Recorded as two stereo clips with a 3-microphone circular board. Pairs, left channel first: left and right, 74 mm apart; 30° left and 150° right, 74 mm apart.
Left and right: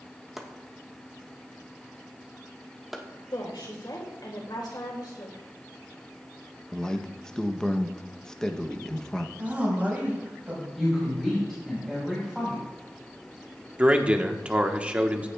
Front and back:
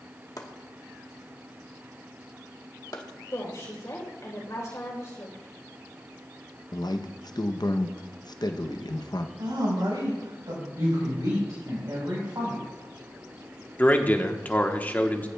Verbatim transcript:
Yes, she said, and at last I understood. The light still burned steadily in front. Oh, buddy, uh, you compete in every fight. During dinner, Tara showed him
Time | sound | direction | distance
0.4 | chopping | 5° right | 1.1 m
3.3 | a woman speaking | 75° left | 3.5 m
6.7 | a man speaking | 10° left | 0.6 m
9.4 | a woman speaking | 155° right | 4 m
10.8 | a woman speaking | 175° left | 4 m
13.8 | a man speaking | 25° right | 0.9 m